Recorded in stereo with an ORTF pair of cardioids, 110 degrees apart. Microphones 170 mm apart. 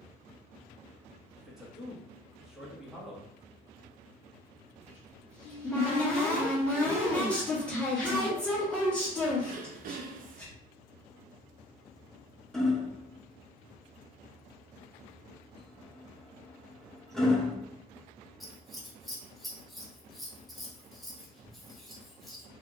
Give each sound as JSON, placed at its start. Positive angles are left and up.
{"t": 1.4, "sound": "a man speaking", "azimuth_deg": -5, "distance_m": 1.4}
{"t": 4.8, "sound": "a cupboard door", "azimuth_deg": 5, "distance_m": 1.3}
{"t": 9.5, "sound": "throat clearing", "azimuth_deg": -60, "distance_m": 0.5}
{"t": 12.5, "sound": "hammering", "azimuth_deg": 0, "distance_m": 0.6}
{"t": 18.4, "sound": "scissors", "azimuth_deg": 0, "distance_m": 0.9}